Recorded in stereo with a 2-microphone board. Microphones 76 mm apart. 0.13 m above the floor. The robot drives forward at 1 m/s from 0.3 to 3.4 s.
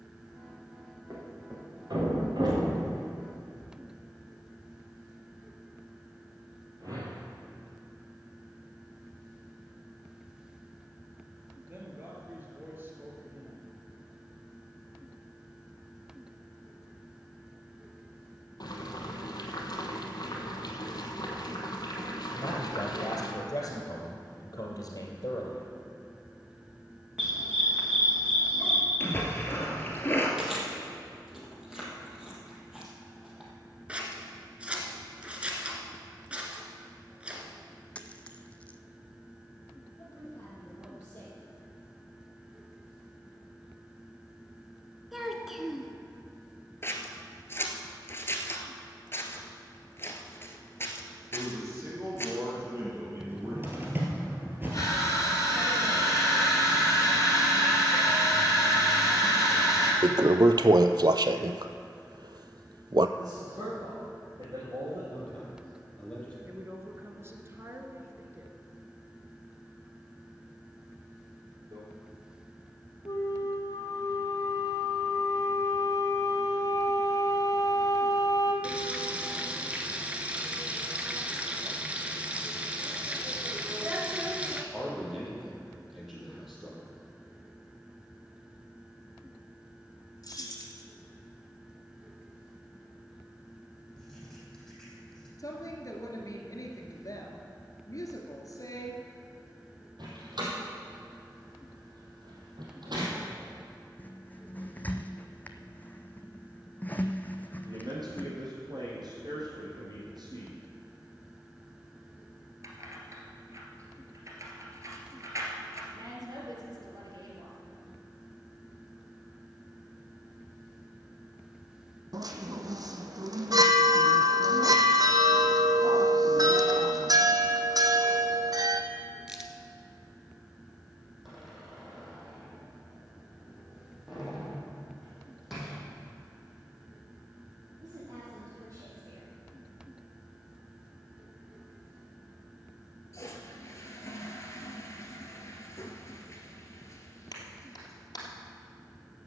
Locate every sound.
1.1 s a thud: 55° right (ahead or behind), 5.5 m; by 3.7 s 80° right, 4.5 m
6.8 s a whoosh: 50° right (ahead or behind), 2.5 m
11.7 s a man speaking: 25° right (ahead or behind), 2.5 m
18.6 s boiling: 65° left (ahead or behind), 1.4 m
22.3 s a man speaking: 50° left (ahead or behind), 2 m
27.2 s a dog barking: 10° right (ahead or behind), 3.5 m
29.0 s a splash: 25° left (ahead or behind), 2 m
30.4 s chewing: 5° right (ahead or behind), 3 m
33.9 s scissors: 15° right (ahead or behind), 1.7 m
38.0 s a dropped coin: 15° left (ahead or behind), 0.9 m
40.0 s a woman speaking: 25° left (ahead or behind), 5 m
45.1 s a child speaking: 5° right (ahead or behind), 1.0 m
46.8 s scissors: 30° left (ahead or behind), 1.2 m
51.3 s a man speaking: 35° right (ahead or behind), 3 m
53.2 s a cupboard door: 30° right (ahead or behind), 2.5 m
54.7 s crushing: 40° left (ahead or behind), 3 m
60.0 s a toilet flushing: 70° right (ahead or behind), 0.5 m
63.2 s a man speaking: 55° right (ahead or behind), 5 m
65.1 s a man speaking: 15° left (ahead or behind), 4.5 m
66.5 s a woman speaking: 35° right (ahead or behind), 1.5 m
71.7 s a microwave: 55° right (ahead or behind), 4.5 m
73.0 s a flute: 55° left (ahead or behind), 1.6 m
78.6 s frying: 15° right (ahead or behind), 1.1 m
84.7 s a man speaking: 5° right (ahead or behind), 4 m
90.2 s keys jangling: 55° left (ahead or behind), 1.6 m
94.0 s writing: 5° left (ahead or behind), 4.5 m
95.4 s a woman speaking: 50° left (ahead or behind), 2 m
100.0 s a door slam: 70° right (ahead or behind), 3.5 m
104.0 s a squeak: 20° left (ahead or behind), 0.7 m
107.7 s a man speaking: 65° right (ahead or behind), 4.5 m
112.6 s keys jangling: 45° right (ahead or behind), 1.8 m
115.9 s a woman speaking: 60° right (ahead or behind), 3 m
122.1 s a chime: 55° right (ahead or behind), 0.9 m
129.3 s a crack: 5° right (ahead or behind), 1.2 m
131.2 s a door slam: 5° right (ahead or behind), 3.5 m
137.8 s a woman speaking: 50° right (ahead or behind), 5 m
143.1 s a toilet flushing: 40° left (ahead or behind), 1.4 m
147.3 s a clap: 60° left (ahead or behind), 2.5 m